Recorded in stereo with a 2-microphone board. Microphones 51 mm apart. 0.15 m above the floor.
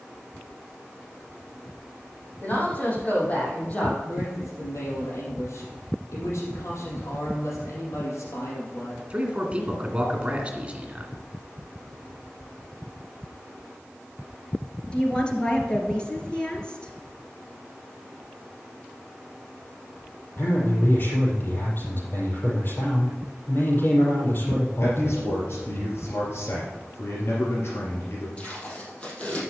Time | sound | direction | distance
2.4 | a woman speaking | 35° left (ahead or behind) | 6 m
4.0 | a man speaking | 75° left (ahead or behind) | 4 m
9.1 | a man speaking | 25° right (ahead or behind) | 1.9 m
14.9 | a woman speaking | 20° left (ahead or behind) | 2.5 m
20.4 | a man speaking | 45° left (ahead or behind) | 4.5 m
24.8 | a man speaking | 55° left (ahead or behind) | 3.5 m
28.4 | tape being pulled | 25° left (ahead or behind) | 4.5 m